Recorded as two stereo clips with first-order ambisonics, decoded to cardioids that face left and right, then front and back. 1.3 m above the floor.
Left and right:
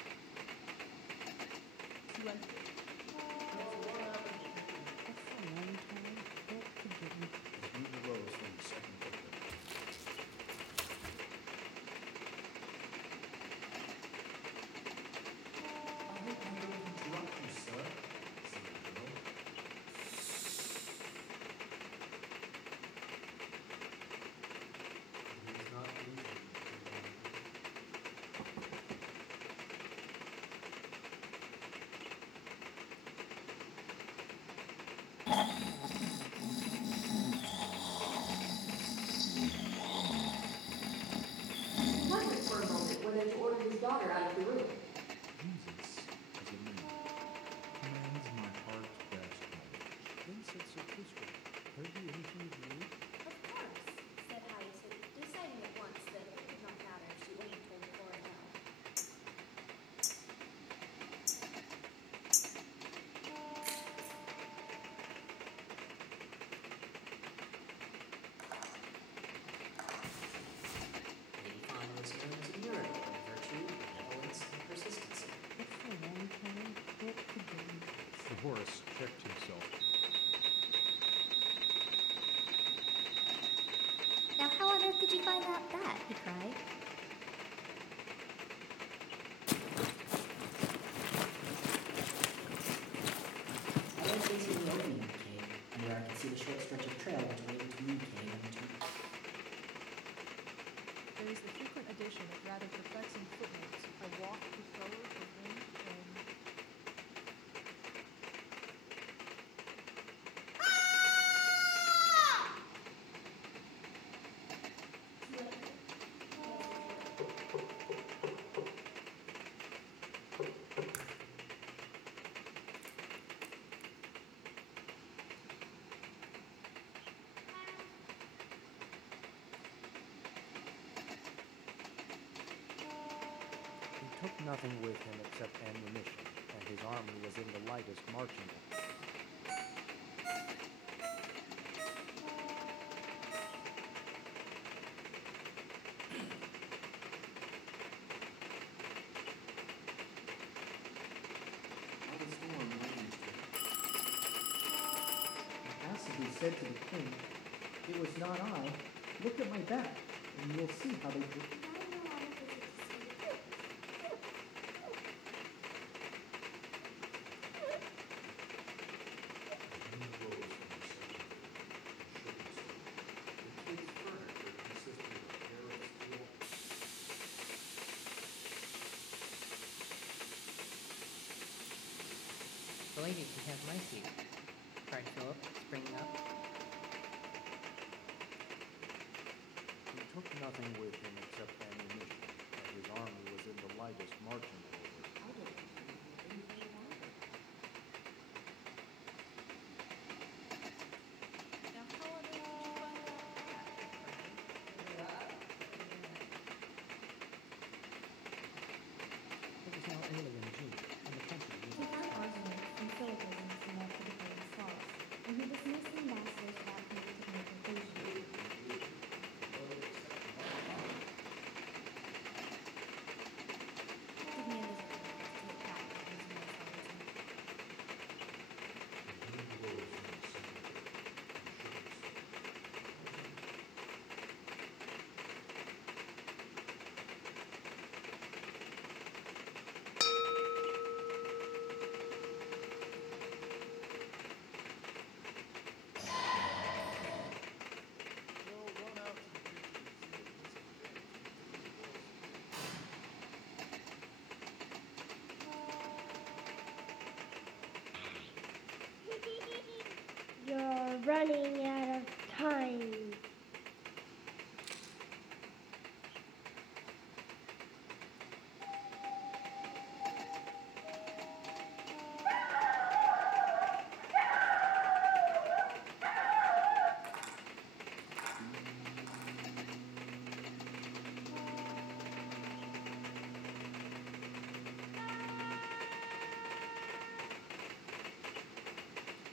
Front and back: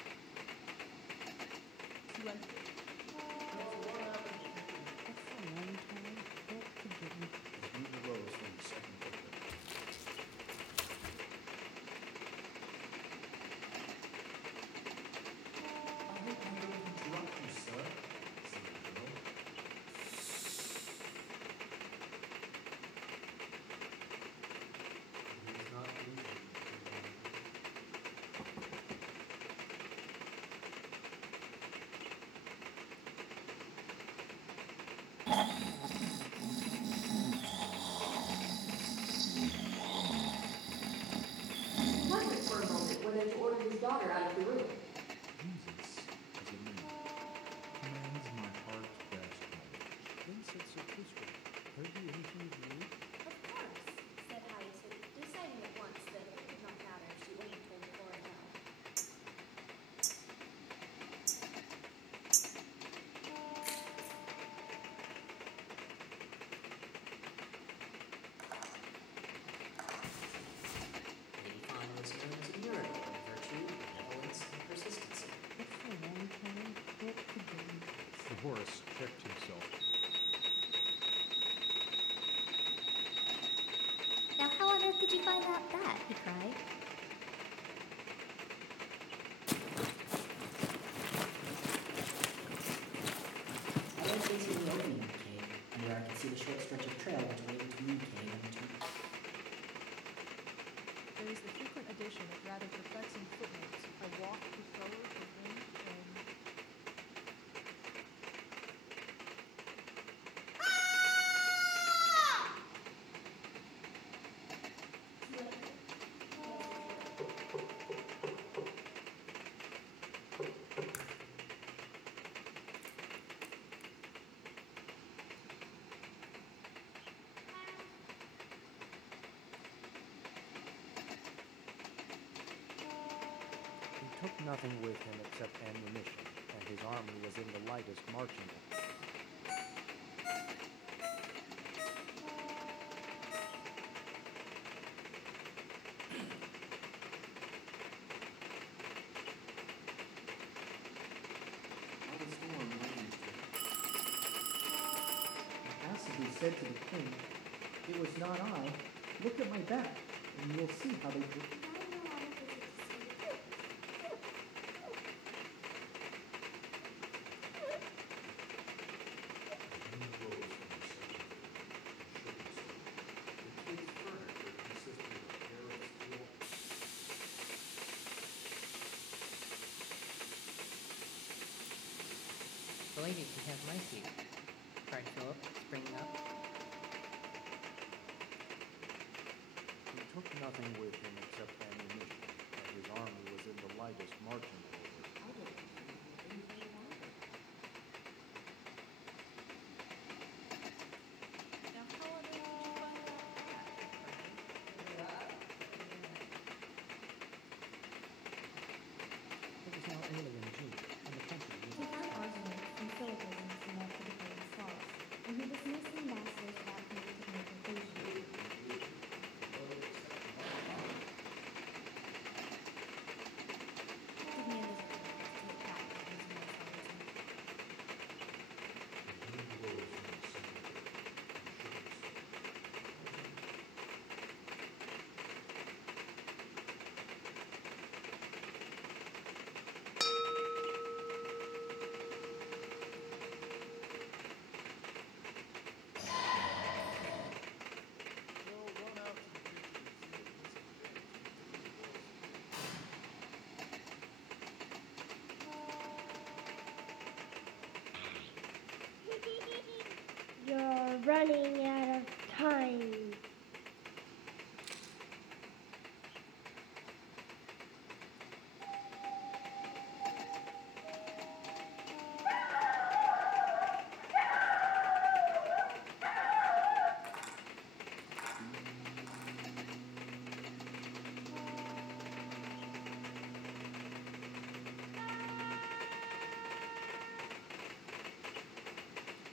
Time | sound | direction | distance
2.1 | a woman speaking | 80° left | 1.1 m
3.5 | a man speaking | 135° right | 8 m
5.1 | a woman speaking | 105° right | 0.8 m
7.6 | a man speaking | 120° left | 1.8 m
9.5 | sawing | straight ahead | 1.3 m
16.1 | a man speaking | 145° right | 3 m
19.9 | a hiss | 110° right | 2.5 m
25.3 | a man speaking | 135° left | 5.5 m
28.4 | knocking | 100° right | 1.1 m
35.3 | snoring | 135° left | 0.7 m
42.0 | a woman speaking | 135° right | 4 m
45.4 | a man speaking | 105° right | 1.3 m
50.2 | a man speaking | 5° left | 0.6 m
53.2 | a woman speaking | 130° left | 3 m
59.0 | hammering | 140° left | 0.8 m
63.6 | keys jangling | 55° right | 3.5 m
68.4 | tapping | 130° right | 4 m
70.0 | footsteps | 15° right | 4.5 m
71.4 | a man speaking | 25° right | 3.5 m
75.6 | a woman speaking | 40° left | 1.4 m
78.3 | a man speaking | 60° left | 0.7 m
79.8 | a fire alarm | 85° right | 3.5 m
84.4 | a woman speaking | 5° right | 1.1 m
89.5 | a rattle | 70° left | 0.7 m
94.0 | a man speaking | 140° right | 4 m
98.8 | a snare drum | 85° right | 1.1 m
101.2 | a woman speaking | 75° right | 0.9 m
104.0 | a woman speaking | 5° left | 0.8 m
110.6 | a scream | 80° left | 3.5 m
115.2 | a woman speaking | 45° right | 10 m
117.2 | knocking | 85° left | 3 m
120.9 | a crack | 70° right | 1.9 m
127.5 | a trumpet | 130° right | 2.5 m
134.0 | a man speaking | 140° right | 0.5 m
138.7 | a ringtone | 35° right | 1.2 m
146.1 | throat clearing | 145° right | 4 m
152.1 | a man speaking | 115° right | 2.5 m
153.5 | a phone ringing | 125° left | 0.6 m
155.7 | a man speaking | 145° left | 1.5 m
161.5 | a woman speaking | 50° left | 3.5 m
163.2 | a squeak | 95° right | 0.5 m
169.7 | a man speaking | 45° right | 5.5 m
173.4 | a man speaking | 60° right | 4.5 m
176.4 | frying | 5° right | 8 m
183.0 | a man speaking | 45° left | 1.0 m
189.9 | a man speaking | 145° left | 1.2 m
195.2 | a woman speaking | 55° right | 3 m
201.7 | a woman speaking | 160° left | 1.1 m
204.7 | a woman speaking | 20° right | 9 m
209.7 | a man speaking | 130° left | 1.0 m
211.8 | a woman speaking | 85° right | 1.7 m
217.9 | a man speaking | 5° left | 8.5 m
220.4 | a zipper | 120° right | 6 m
224.3 | a woman speaking | 25° right | 2 m
229.1 | a man speaking | 130° right | 4.5 m
240.0 | a bell | 80° left | 1.4 m
246.0 | a shout | 20° left | 6 m
248.4 | a man speaking | 15° left | 1.7 m
252.5 | an explosion | 30° right | 5.5 m
257.9 | a child speaking | 170° right | 0.8 m
264.6 | a camera shutter | 135° right | 2.5 m
268.6 | a piano | 140° left | 8.5 m
272.2 | a dog barking | 55° right | 1.4 m
277.0 | tapping | 90° right | 6 m
278.4 | singing | 110° right | 1.4 m
285.0 | a trumpet | 155° right | 9.5 m